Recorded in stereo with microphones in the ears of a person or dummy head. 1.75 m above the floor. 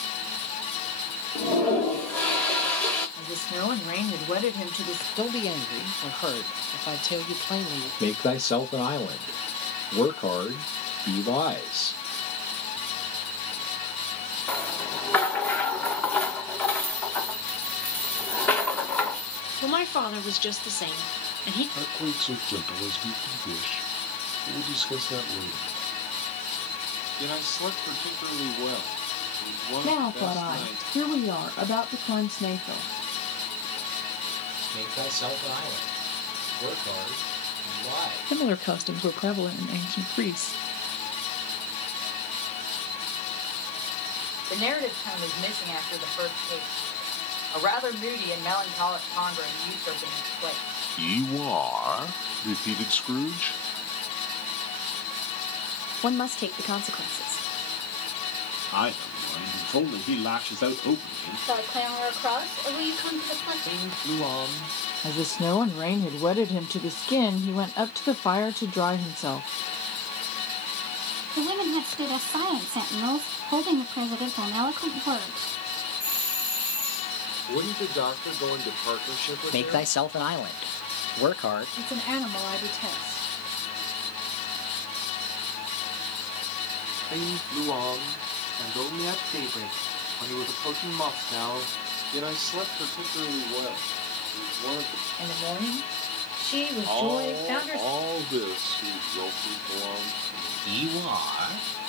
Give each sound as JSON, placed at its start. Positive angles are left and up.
{"t": 1.4, "sound": "a toilet flushing", "side_deg": 10, "distance_m": 1.4}
{"t": 3.2, "sound": "a woman speaking", "side_deg": 40, "distance_m": 1.4}
{"t": 5.2, "sound": "a man speaking", "side_deg": 25, "distance_m": 0.7}
{"t": 8.0, "sound": "a man speaking", "side_deg": 30, "distance_m": 1.0}
{"t": 14.5, "sound": "a rattle", "side_deg": 10, "distance_m": 0.7}
{"t": 19.6, "sound": "a woman speaking", "side_deg": 50, "distance_m": 1.3}
{"t": 21.8, "sound": "a man speaking", "side_deg": 0, "distance_m": 1.2}
{"t": 27.2, "sound": "a man speaking", "side_deg": 40, "distance_m": 1.3}
{"t": 29.8, "sound": "a woman speaking", "side_deg": 40, "distance_m": 1.3}
{"t": 34.7, "sound": "a man speaking", "side_deg": -30, "distance_m": 2.5}
{"t": 38.3, "sound": "a woman speaking", "side_deg": 50, "distance_m": 0.7}
{"t": 44.5, "sound": "a woman speaking", "side_deg": 25, "distance_m": 3.0}
{"t": 51.0, "sound": "a man speaking", "side_deg": 10, "distance_m": 0.5}
{"t": 56.0, "sound": "a woman speaking", "side_deg": 45, "distance_m": 0.6}
{"t": 58.7, "sound": "a man speaking", "side_deg": 80, "distance_m": 1.1}
{"t": 61.5, "sound": "a woman speaking", "side_deg": -15, "distance_m": 2.5}
{"t": 63.6, "sound": "a man speaking", "side_deg": 25, "distance_m": 1.5}
{"t": 65.0, "sound": "a woman speaking", "side_deg": 20, "distance_m": 0.6}
{"t": 71.4, "sound": "a woman speaking", "side_deg": -20, "distance_m": 1.0}
{"t": 76.0, "sound": "a doorbell", "side_deg": 30, "distance_m": 3.0}
{"t": 77.5, "sound": "a man speaking", "side_deg": 55, "distance_m": 1.4}
{"t": 79.5, "sound": "a man speaking", "side_deg": 85, "distance_m": 0.7}
{"t": 81.8, "sound": "a woman speaking", "side_deg": 15, "distance_m": 1.7}
{"t": 87.1, "sound": "a man speaking", "side_deg": 10, "distance_m": 2.0}
{"t": 92.1, "sound": "a man speaking", "side_deg": -25, "distance_m": 1.2}
{"t": 95.2, "sound": "a woman speaking", "side_deg": 10, "distance_m": 3.5}
{"t": 96.8, "sound": "a man speaking", "side_deg": -30, "distance_m": 0.8}
{"t": 100.7, "sound": "a man speaking", "side_deg": -40, "distance_m": 1.4}